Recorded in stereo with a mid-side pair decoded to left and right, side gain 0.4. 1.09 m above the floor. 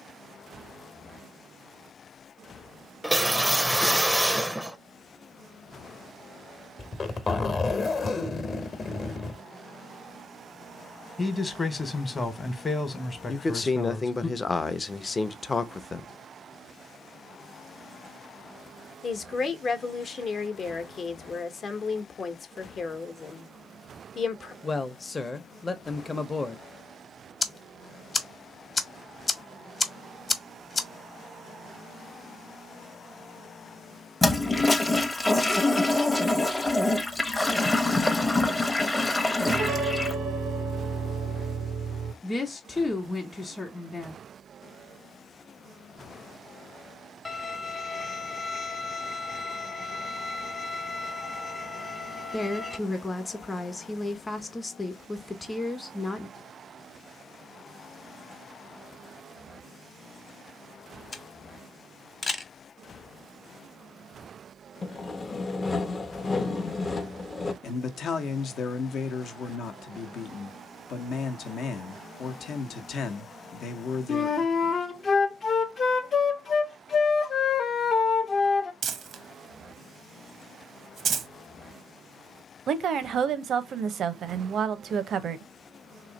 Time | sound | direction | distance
3.0 | a whoosh | 5° right | 0.6 m
6.8 | a zipper | 45° left | 1.1 m
11.2 | a man speaking | 35° left | 1.1 m
13.3 | a man speaking | 35° left | 0.6 m
19.0 | a woman speaking | 55° left | 0.9 m
24.6 | a man speaking | 30° left | 0.8 m
27.4 | ticking | 35° left | 1.1 m
34.2 | a toilet flushing | 20° left | 0.8 m
39.5 | a piano | 65° right | 0.8 m
42.2 | a woman speaking | 25° left | 1.0 m
47.2 | a violin | 30° left | 1.1 m
52.3 | a woman speaking | 30° left | 1.1 m
61.1 | a camera shutter | 35° left | 1.1 m
64.8 | sawing | 35° left | 0.7 m
67.6 | a man speaking | 65° left | 0.8 m
74.1 | a flute | 45° left | 0.7 m
78.8 | crumpling | 65° right | 0.7 m
82.7 | a woman speaking | 65° right | 0.7 m